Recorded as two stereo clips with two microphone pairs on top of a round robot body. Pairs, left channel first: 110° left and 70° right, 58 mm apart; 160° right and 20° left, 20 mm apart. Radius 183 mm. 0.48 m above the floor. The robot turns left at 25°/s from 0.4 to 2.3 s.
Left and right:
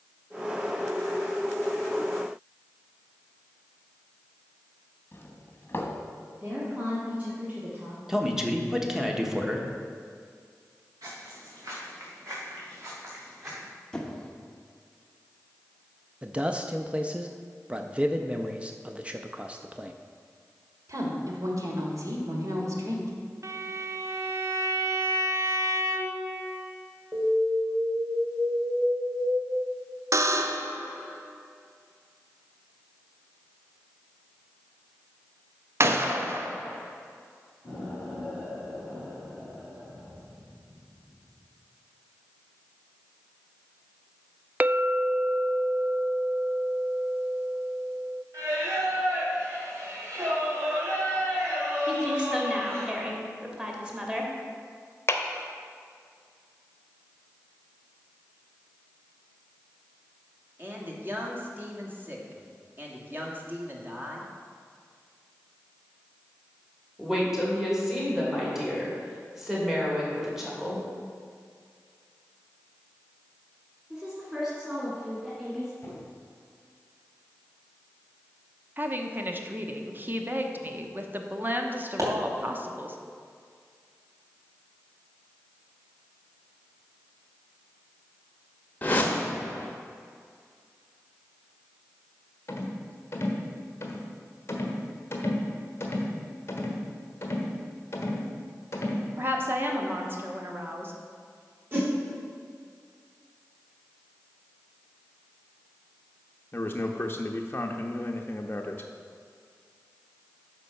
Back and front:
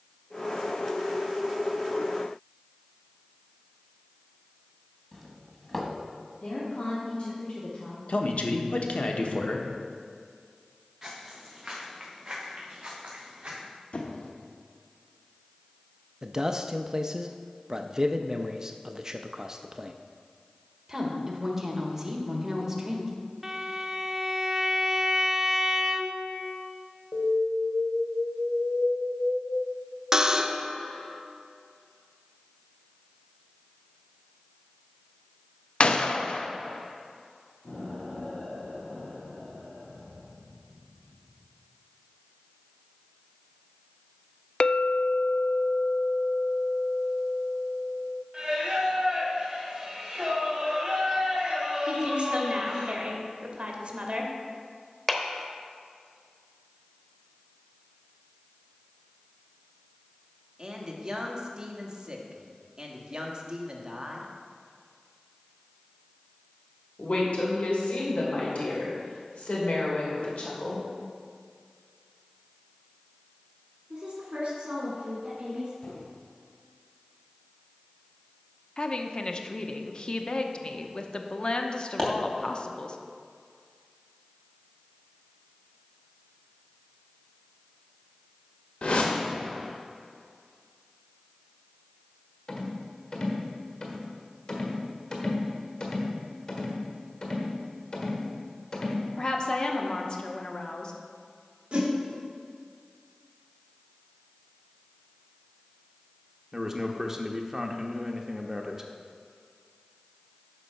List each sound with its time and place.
5.1 s a doorbell: 125° left, 1.7 m
6.4 s a woman speaking: 135° right, 2.0 m
8.1 s a man speaking: 155° right, 1.4 m
11.0 s footsteps: 55° right, 3 m; by 13.7 s 25° right, 3 m
13.9 s a squeak: straight behind, 1.1 m
16.2 s a man speaking: 20° right, 0.7 m
20.9 s a woman speaking: 55° right, 2.0 m
23.4 s a violin: 55° right, 0.8 m
27.1 s an alarm: 135° right, 2.5 m
30.1 s a buzzer: 45° right, 0.6 m
35.8 s a gunshot: 115° right, 0.7 m
37.6 s an explosion: 145° right, 4 m
44.6 s a clink: 130° right, 0.5 m
48.3 s singing: 45° right, 3 m
51.9 s a woman speaking: 5° right, 1.9 m
55.1 s a clap: 125° left, 1.2 m
60.6 s a man speaking: 30° right, 1.9 m
67.0 s a woman speaking: 155° right, 2.5 m
73.9 s a woman speaking: 5° left, 2.5 m
75.8 s a squeak: 160° left, 2.5 m
78.8 s a woman speaking: 120° right, 1.1 m
82.0 s a pop: 95° right, 3 m
88.8 s a whoosh: 170° left, 0.9 m
92.5 s a rattle: 150° left, 1.5 m
99.2 s a woman speaking: 115° right, 1.7 m
101.7 s a whoosh: 20° right, 2 m
106.5 s a man speaking: 85° left, 0.9 m